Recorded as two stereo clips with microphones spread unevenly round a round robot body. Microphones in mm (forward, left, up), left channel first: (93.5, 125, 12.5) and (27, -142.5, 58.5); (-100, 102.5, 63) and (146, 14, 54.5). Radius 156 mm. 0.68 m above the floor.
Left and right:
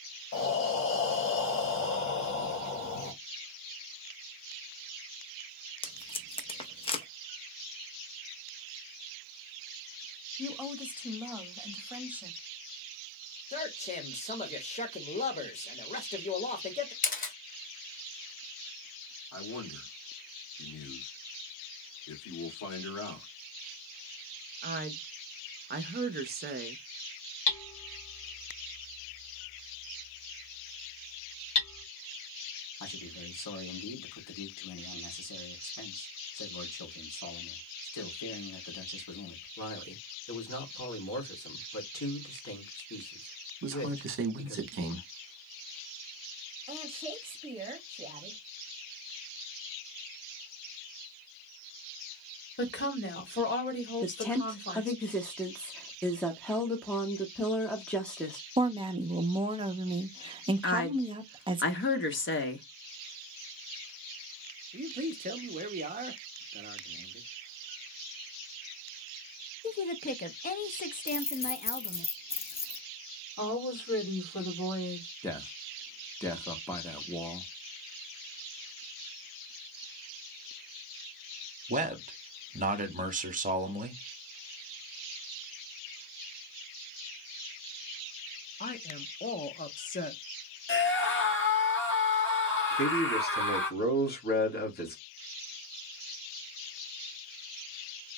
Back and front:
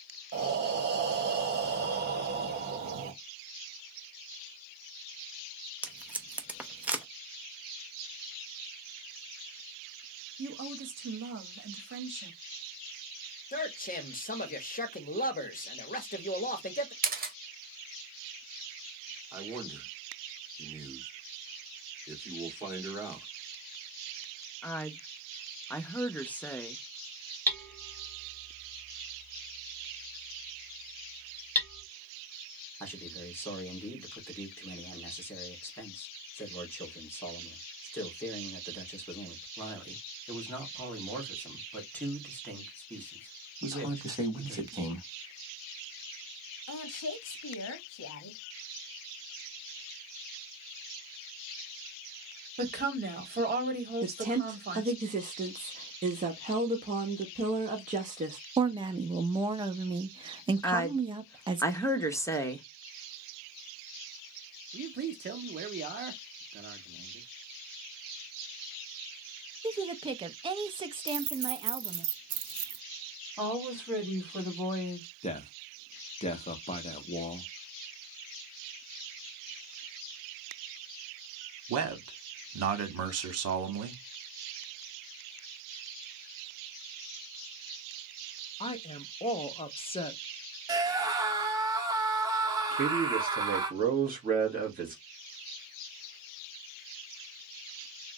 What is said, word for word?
You owed us to love and to friendship. Search him, some of your shirking lubbers, and the rest of you aloft and get the... I wonder, he mused, if you will find her out. I... I heard her say... I should be very sorry indeed to put the Duke to any unnecessary expense, said Lord Chiltern solemnly, still fearing that the Duchess was only... Riley, it was not polymorphism, but two distinct species. It was hard to say whence it came. And Shakespeare, she added. But come now, for already holds the, the confines. The tenth of existence is upheld upon the pillar of justice. Poor Mammy will mourn over me and call I, me up as... I heard her say... Will you please tell me where we are? Bernard demanded. Give you the pick of any six stamps in my album. All was ready for the voyage. Death. Death up by that wall. Webbed, nodded Mercer solemnly. I am all upset. Katie was to make rose red of his...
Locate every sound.
0.3 s breathing: 30° left, 1.4 m
5.8 s tape being pulled: 55° left, 0.7 m
10.4 s a woman speaking: 10° right, 1.1 m
13.5 s a man speaking: 115° left, 1.0 m
17.0 s a camera shutter: 30° left, 1.4 m
19.3 s a man speaking: 60° left, 1.8 m
24.6 s a woman speaking: 120° right, 0.6 m
27.5 s hammering: 75° left, 1.5 m
32.8 s a man speaking: 80° left, 2 m
39.6 s a man speaking: 75° left, 2 m
43.6 s a man speaking: 85° right, 1.0 m
46.7 s a woman speaking: straight behind, 1.0 m
52.6 s a woman speaking: 30° left, 1.5 m
54.0 s a woman speaking: 10° left, 0.9 m
58.6 s a woman speaking: 35° right, 0.6 m
60.6 s a woman speaking: 80° left, 1.0 m
64.7 s a man speaking: 45° right, 0.7 m
69.6 s a woman speaking: 45° left, 0.7 m
71.1 s keys jangling: 10° left, 0.8 m
73.4 s a woman speaking: 75° left, 2 m
75.2 s a man speaking: 120° left, 0.8 m
81.7 s a man speaking: 40° right, 1.0 m
88.6 s a woman speaking: 100° left, 0.8 m
90.7 s a scream: 55° left, 1.4 m
92.7 s a man speaking: 30° left, 1.8 m